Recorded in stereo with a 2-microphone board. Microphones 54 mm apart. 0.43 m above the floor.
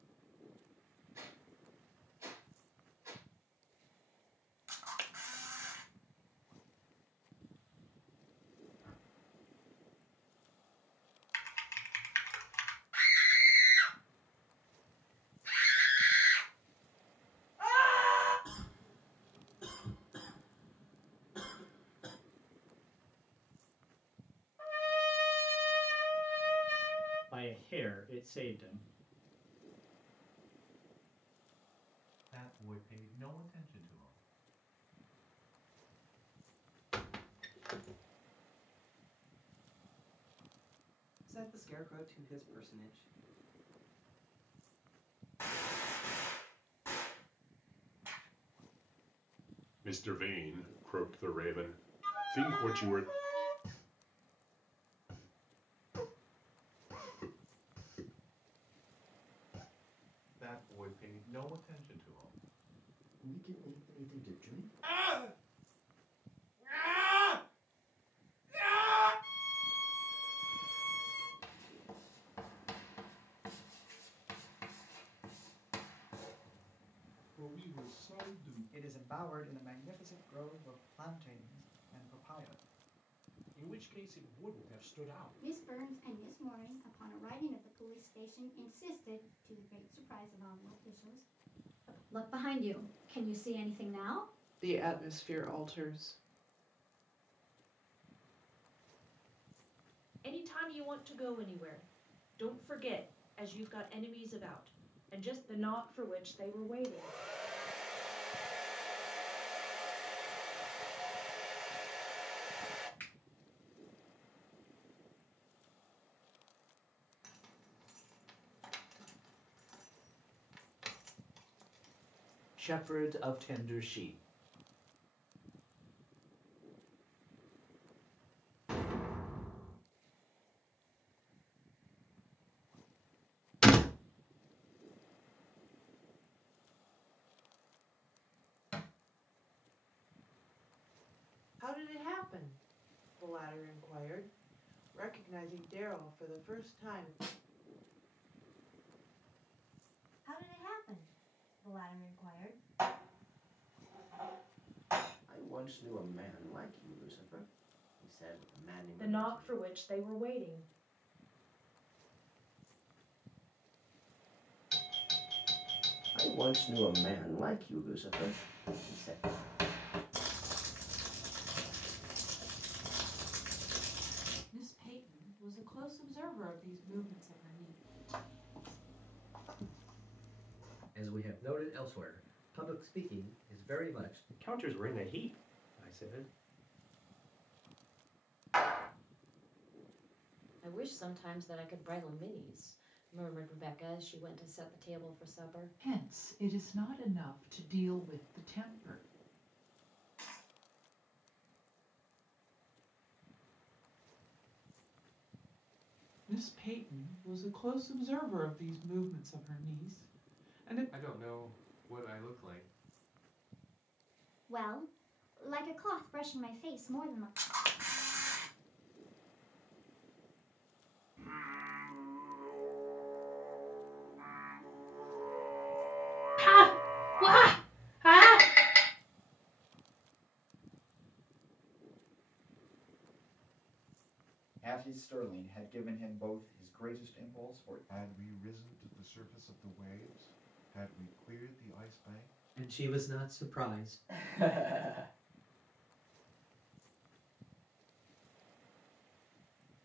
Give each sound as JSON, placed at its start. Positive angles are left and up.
{"t": 1.1, "sound": "a whoosh", "side_deg": -80, "distance_m": 0.9}
{"t": 4.7, "sound": "a camera shutter", "side_deg": -65, "distance_m": 0.7}
{"t": 8.8, "sound": "a whoosh", "side_deg": 45, "distance_m": 1.5}
{"t": 11.3, "sound": "typing on a keyboard", "side_deg": 65, "distance_m": 0.7}
{"t": 12.9, "sound": "a scream", "side_deg": 35, "distance_m": 2.0}
{"t": 18.4, "sound": "a cough", "side_deg": 20, "distance_m": 0.8}
{"t": 24.6, "sound": "a trumpet", "side_deg": 45, "distance_m": 1.5}
{"t": 27.3, "sound": "a man speaking", "side_deg": 15, "distance_m": 0.8}
{"t": 32.3, "sound": "a man speaking", "side_deg": 35, "distance_m": 2.0}
{"t": 36.9, "sound": "a squeak", "side_deg": 5, "distance_m": 0.5}
{"t": 41.3, "sound": "a man speaking", "side_deg": -5, "distance_m": 1.3}
{"t": 45.4, "sound": "a gunshot", "side_deg": 55, "distance_m": 1.5}
{"t": 48.0, "sound": "a crack", "side_deg": -45, "distance_m": 1.2}
{"t": 49.8, "sound": "a man speaking", "side_deg": 0, "distance_m": 0.7}
{"t": 52.0, "sound": "a violin", "side_deg": 20, "distance_m": 0.5}
{"t": 53.6, "sound": "a pop", "side_deg": 40, "distance_m": 1.8}
{"t": 60.4, "sound": "a man speaking", "side_deg": 25, "distance_m": 1.5}
{"t": 63.2, "sound": "a man speaking", "side_deg": -45, "distance_m": 1.5}
{"t": 64.8, "sound": "a scream", "side_deg": -40, "distance_m": 1.6}
{"t": 69.2, "sound": "a violin", "side_deg": 65, "distance_m": 0.9}
{"t": 71.4, "sound": "writing", "side_deg": 70, "distance_m": 0.6}
{"t": 77.4, "sound": "a man speaking", "side_deg": 5, "distance_m": 1.6}
{"t": 78.7, "sound": "a man speaking", "side_deg": 15, "distance_m": 1.1}
{"t": 83.5, "sound": "a man speaking", "side_deg": 10, "distance_m": 1.0}
{"t": 85.4, "sound": "a woman speaking", "side_deg": 55, "distance_m": 1.5}
{"t": 92.1, "sound": "a woman speaking", "side_deg": -30, "distance_m": 1.3}
{"t": 94.6, "sound": "a woman speaking", "side_deg": -5, "distance_m": 0.8}
{"t": 100.2, "sound": "a woman speaking", "side_deg": 15, "distance_m": 1.0}
{"t": 105.5, "sound": "a woman speaking", "side_deg": 10, "distance_m": 1.2}
{"t": 106.8, "sound": "a hair dryer", "side_deg": -10, "distance_m": 0.5}
{"t": 113.0, "sound": "a finger snap", "side_deg": 40, "distance_m": 1.6}
{"t": 117.2, "sound": "keys jangling", "side_deg": -5, "distance_m": 0.6}
{"t": 122.6, "sound": "a man speaking", "side_deg": -15, "distance_m": 1.0}
{"t": 128.7, "sound": "an explosion", "side_deg": -15, "distance_m": 1.3}
{"t": 133.6, "sound": "a door slam", "side_deg": 15, "distance_m": 0.6}
{"t": 138.7, "sound": "a thud", "side_deg": 20, "distance_m": 1.1}
{"t": 141.6, "sound": "a woman speaking", "side_deg": -5, "distance_m": 1.2}
{"t": 147.2, "sound": "a snare drum", "side_deg": 0, "distance_m": 1.5}
{"t": 150.2, "sound": "a woman speaking", "side_deg": 50, "distance_m": 1.9}
{"t": 152.8, "sound": "dishes clattering", "side_deg": -60, "distance_m": 1.5}
{"t": 155.3, "sound": "a man speaking", "side_deg": 5, "distance_m": 1.7}
{"t": 159.0, "sound": "a woman speaking", "side_deg": -25, "distance_m": 1.1}
{"t": 164.7, "sound": "a doorbell", "side_deg": 10, "distance_m": 1.3}
{"t": 166.2, "sound": "a man speaking", "side_deg": 25, "distance_m": 1.1}
{"t": 168.1, "sound": "writing", "side_deg": -80, "distance_m": 1.2}
{"t": 170.1, "sound": "crumpling", "side_deg": -60, "distance_m": 1.3}
{"t": 174.5, "sound": "a woman speaking", "side_deg": -20, "distance_m": 1.3}
{"t": 177.8, "sound": "footsteps", "side_deg": 5, "distance_m": 0.8}
{"t": 180.9, "sound": "a man speaking", "side_deg": -40, "distance_m": 1.7}
{"t": 184.3, "sound": "a man speaking", "side_deg": 15, "distance_m": 0.8}
{"t": 188.5, "sound": "a clap", "side_deg": -5, "distance_m": 1.0}
{"t": 190.6, "sound": "a woman speaking", "side_deg": -20, "distance_m": 1.1}
{"t": 195.8, "sound": "a woman speaking", "side_deg": -45, "distance_m": 1.4}
{"t": 200.2, "sound": "a dropped coin", "side_deg": 30, "distance_m": 1.4}
{"t": 206.3, "sound": "a woman speaking", "side_deg": -15, "distance_m": 1.1}
{"t": 210.9, "sound": "a man speaking", "side_deg": 0, "distance_m": 1.2}
{"t": 214.5, "sound": "a woman speaking", "side_deg": 5, "distance_m": 1.2}
{"t": 217.4, "sound": "a camera shutter", "side_deg": -50, "distance_m": 0.8}
{"t": 221.2, "sound": "singing", "side_deg": -65, "distance_m": 1.3}
{"t": 226.4, "sound": "a scream", "side_deg": 25, "distance_m": 0.9}
{"t": 228.2, "sound": "tapping", "side_deg": 45, "distance_m": 1.5}
{"t": 234.6, "sound": "a man speaking", "side_deg": 30, "distance_m": 1.8}
{"t": 237.9, "sound": "a man speaking", "side_deg": 55, "distance_m": 1.7}
{"t": 242.6, "sound": "a man speaking", "side_deg": 15, "distance_m": 1.2}
{"t": 244.1, "sound": "laughter", "side_deg": -50, "distance_m": 1.2}